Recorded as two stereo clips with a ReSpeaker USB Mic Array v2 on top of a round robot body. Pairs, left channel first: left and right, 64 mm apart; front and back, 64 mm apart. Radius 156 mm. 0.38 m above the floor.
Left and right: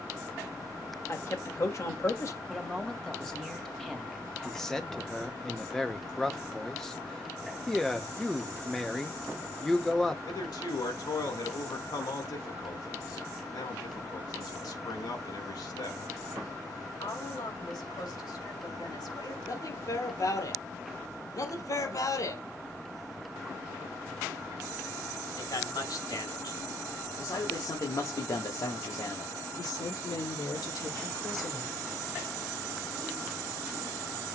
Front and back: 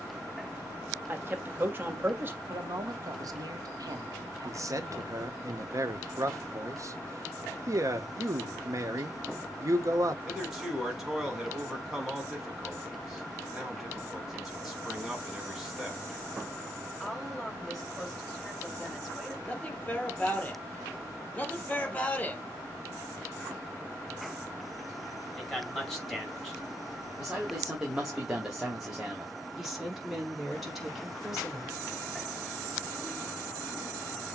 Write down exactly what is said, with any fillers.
I kept the coach on purpose for the moment that was near the end, he said to her in a very gruff voice. Here, you, Mary, you go up. Hitherto our toil had overcome all difficulties. Now difficulties would spring up at every step. All along this coast to Central Venezuela. Nothing fair about it. Nothing fair about it. They've done much damage. Decidedly something must be done to silence his animal. He sent men there to take him prisoner.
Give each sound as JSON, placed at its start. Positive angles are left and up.
{"t": 1.1, "sound": "a man speaking", "azimuth_deg": 125, "distance_m": 2.5}
{"t": 2.5, "sound": "a man speaking", "azimuth_deg": 175, "distance_m": 2.0}
{"t": 4.4, "sound": "a man speaking", "azimuth_deg": 170, "distance_m": 1.6}
{"t": 10.3, "sound": "a man speaking", "azimuth_deg": 95, "distance_m": 4.0}
{"t": 17.0, "sound": "a woman speaking", "azimuth_deg": 85, "distance_m": 6.0}
{"t": 19.4, "sound": "a man speaking", "azimuth_deg": 65, "distance_m": 2.5}
{"t": 25.4, "sound": "a man speaking", "azimuth_deg": 85, "distance_m": 4.5}
{"t": 27.2, "sound": "a man speaking", "azimuth_deg": 105, "distance_m": 2.5}
{"t": 29.6, "sound": "a woman speaking", "azimuth_deg": 90, "distance_m": 5.0}